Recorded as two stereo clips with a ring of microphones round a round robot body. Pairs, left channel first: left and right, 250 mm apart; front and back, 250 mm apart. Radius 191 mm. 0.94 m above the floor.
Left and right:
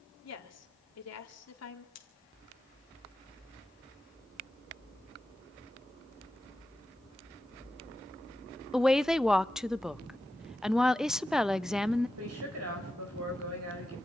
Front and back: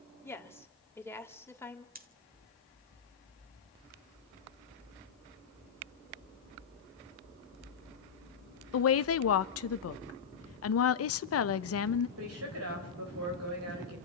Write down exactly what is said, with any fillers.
Yes, it asks if I'm Away they walked to the book, and while Isabella examined We shook it off before going out again.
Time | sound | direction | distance
0.2 | a woman speaking | 80° left | 3 m
1.9 | scissors | 125° left | 1.8 m
8.7 | a woman speaking | straight ahead | 1.0 m
12.2 | a woman speaking | 135° right | 4 m